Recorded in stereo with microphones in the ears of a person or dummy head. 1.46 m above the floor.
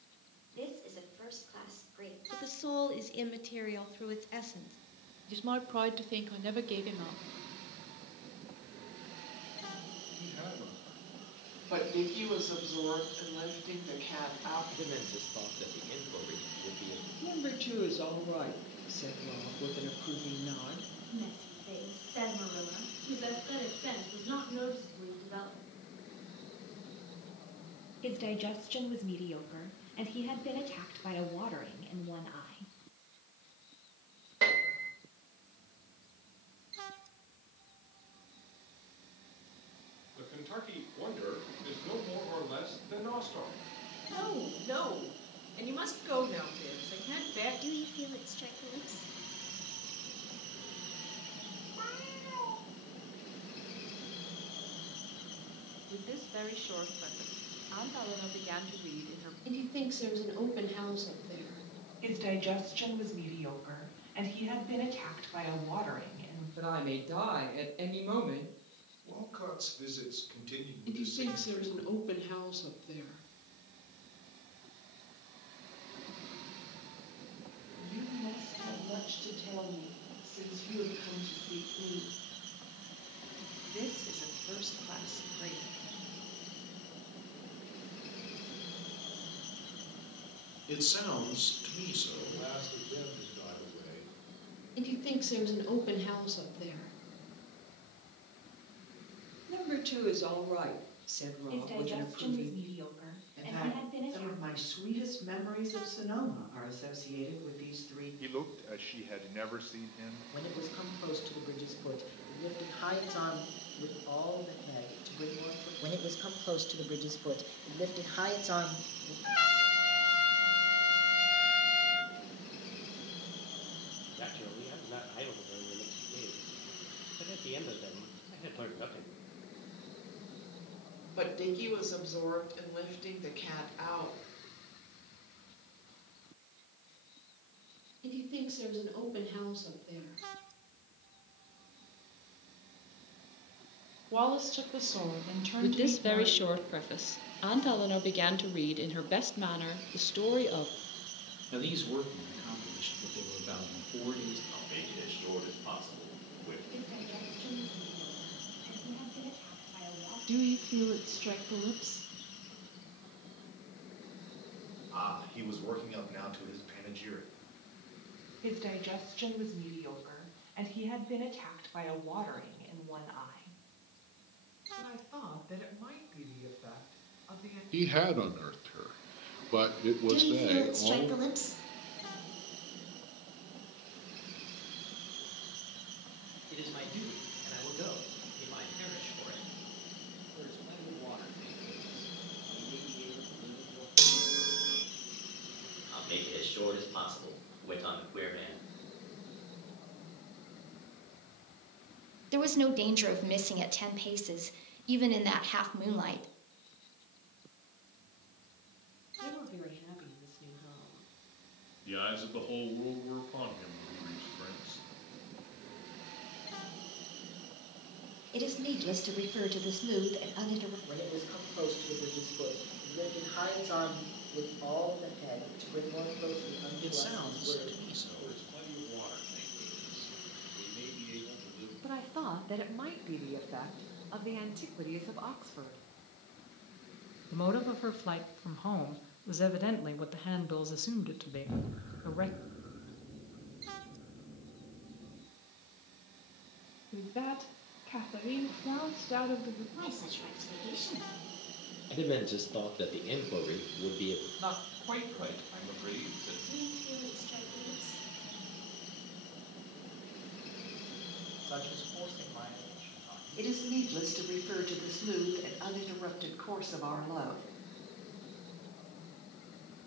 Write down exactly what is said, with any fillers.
But the soul is immaterial through its essence. It is my pride to think I never gave him up. But Dickie was absorbed in lifting the cat up. Dementis thought that the inquiry would be a... Number two is all right, said Rob with an approving nod. Messy face, said Marilla, whose aesthetic sense was not noticeably developed. His digestion was mediocre, and he had been attacked by a watering in one eye. The Kentucky Wonder is no more or less than Nostar. No, no. And you must go now, Bibbs. I can't bear... Do you feel it strike lips? With this very short preface, Aunt Eleanor began to read in her... And he thinks there's an open house up there. His digestion was mediocre, and he had been attacked by a watering in... That I may die at any moment. Walcott's visits continued. And he thinks there's an open house up there. You must have much to tell me, since you have come to see me. This is a first-class grade. It sounds to me so. The last of them has died away. And he thinks there's an open house up there. Number two is all right, said Rob with an approving... His digestion was mediocre, and he had been attacked. Some of my sweetest memories of Sonoma are associated with these three. He looked as she had never seen him. When it was come close to the bridge's foot, it lifted high its arm with all that had to bring more foot. When it was come close to the bridge's foot, it lifted high its arm with... Naturally, I was not idle during the next few days, but at the end of them, I had learned nothing. But Dickie was absorbed in lifting the cat out. And he thinks there's an open house up there. Wallace took the sword and turned With to this very short preface, Aunt Eleanor began to read in her best manner the story of... Now these workmen accomplished what they were about in four days. I'll make it as short as possible. With his digestion was mediocre, and he had been attacked by a wall. Do you feel it strike the lips? Ah, he was working up now to his panegyric. His digestion was mediocre, and he had been attacked by a watering in one eye. But I thought that it might be the effect of the... He had unearthed her, but it was they... Do you feel it strike all... the lips? It is my duty, and I will go, if I perish for it. There is plenty of water, thank goodness. We may be able to live until... I'll make it as short as possible, went on the queer man. There was no danger of missing at ten paces, even in that half moonlight. They were very happy in this new home. The eyes of the whole world were upon him when he reached France. It is needless to refer to the smooth and uninterrupted... When it was come close to the bridge's foot, it lifted high its arm with all the head to bring more closely unto us. It sounds to me so. There's plenty of water, thank goodness. We may be able to live... But I thought that it might be the effect of the antiquities of Oxford. The motive of her flight from home was evidently what the handbills assumed it to be, a rec... With that, Catherine flounced out of the room. Why such rectification? Dementis thought that the inquiry would be a... Not quite right, I'm afraid, said... Do you feel it strike the lips? Such as forcing my attention on you. It is needless to refer to the smooth and uninterrupted course of our love.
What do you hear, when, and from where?
0.5 s a woman speaking: 70° right (ahead or behind), 4 m
2.3 s a woman speaking: 55° left (ahead or behind), 0.7 m
5.3 s a woman speaking: 50° right (ahead or behind), 0.5 m
10.1 s a man speaking: 30° right (ahead or behind), 1.6 m
11.7 s a woman speaking: 70° right (ahead or behind), 3.5 m
14.7 s a man speaking: 50° right (ahead or behind), 0.7 m
17.2 s a woman speaking: 40° left (ahead or behind), 1.2 m
21.1 s a woman speaking: 60° right (ahead or behind), 3.5 m
28.0 s a woman speaking: 40° left (ahead or behind), 0.7 m
34.4 s a piano: 65° right (ahead or behind), 1.2 m
40.2 s a man speaking: 55° right (ahead or behind), 4.5 m
44.1 s a woman speaking: 15° right (ahead or behind), 1.7 m
47.6 s a woman speaking: 50° left (ahead or behind), 0.6 m
51.8 s a cat meowing: 50° right (ahead or behind), 3.5 m
55.9 s a woman speaking: 60° right (ahead or behind), 0.8 m
59.5 s a woman speaking: 15° right (ahead or behind), 2.5 m
62.0 s a woman speaking: 45° right (ahead or behind), 4 m
66.6 s a woman speaking: 55° right (ahead or behind), 1.0 m
69.0 s a man speaking: 80° right, 2.5 m
70.9 s a woman speaking: 80° left, 1.3 m
77.8 s a woman speaking: 70° right (ahead or behind), 3.5 m
83.7 s a woman speaking: centre (ahead or behind), 1.5 m
90.7 s a man speaking: 80° left, 1.4 m
92.1 s a man speaking: 70° right (ahead or behind), 2 m
94.8 s a woman speaking: 65° left (ahead or behind), 1.4 m
99.5 s a woman speaking: 65° right (ahead or behind), 1.6 m
101.5 s a woman speaking: 45° right (ahead or behind), 3.5 m
103.4 s a woman speaking: 60° right (ahead or behind), 4 m
108.2 s a man speaking: 10° right (ahead or behind), 0.6 m
110.3 s a man speaking: 80° left, 1.1 m
115.8 s a man speaking: 20° right (ahead or behind), 0.6 m
119.2 s a trumpet: 70° left (ahead or behind), 0.7 m
124.2 s a man speaking: 25° left (ahead or behind), 0.8 m
131.2 s a woman speaking: 75° left (ahead or behind), 1.5 m
138.0 s a woman speaking: 70° right (ahead or behind), 2.5 m
144.1 s a woman speaking: 40° right (ahead or behind), 0.9 m
145.6 s a woman speaking: 40° left (ahead or behind), 0.5 m
151.5 s a man speaking: 35° right (ahead or behind), 2 m
154.5 s a man speaking: 75° right (ahead or behind), 3.5 m
156.7 s a woman speaking: 45° right (ahead or behind), 4.5 m
160.3 s a woman speaking: 70° right (ahead or behind), 0.5 m
164.9 s a man speaking: 40° right (ahead or behind), 3.5 m
168.4 s a woman speaking: 55° right (ahead or behind), 1.6 m
174.8 s a woman speaking: 15° right (ahead or behind), 2.5 m
177.7 s a man speaking: 45° right (ahead or behind), 0.6 m
180.1 s a woman speaking: 90° right, 1.5 m
186.5 s a man speaking: 55° right (ahead or behind), 1.4 m
190.3 s a man speaking: 45° right (ahead or behind), 4.5 m
194.0 s a chime: 20° right (ahead or behind), 0.6 m
195.9 s a man speaking: 80° right, 2 m
202.3 s a woman speaking: 55° right (ahead or behind), 0.7 m
209.2 s a woman speaking: 60° left (ahead or behind), 1.2 m
211.8 s a man speaking: 80° left, 1.4 m
218.3 s a woman speaking: 25° right (ahead or behind), 1.3 m
220.9 s a man speaking: 75° right (ahead or behind), 3.5 m
226.8 s a man speaking: 80° right, 1.1 m
228.2 s a man speaking: 45° right (ahead or behind), 3 m
231.8 s a woman speaking: 25° right (ahead or behind), 0.5 m
237.3 s a woman speaking: 75° left (ahead or behind), 0.6 m
241.3 s an explosion: 10° left (ahead or behind), 1.6 m
246.9 s a woman speaking: 30° left (ahead or behind), 0.7 m
249.7 s a woman speaking: 35° right (ahead or behind), 3.5 m
251.9 s a man speaking: 30° left (ahead or behind), 0.8 m
254.4 s a man speaking: 30° right (ahead or behind), 1.5 m
256.5 s a woman speaking: 70° right (ahead or behind), 3.5 m
261.5 s a man speaking: 55° right (ahead or behind), 3 m
263.4 s a woman speaking: 25° right (ahead or behind), 1.9 m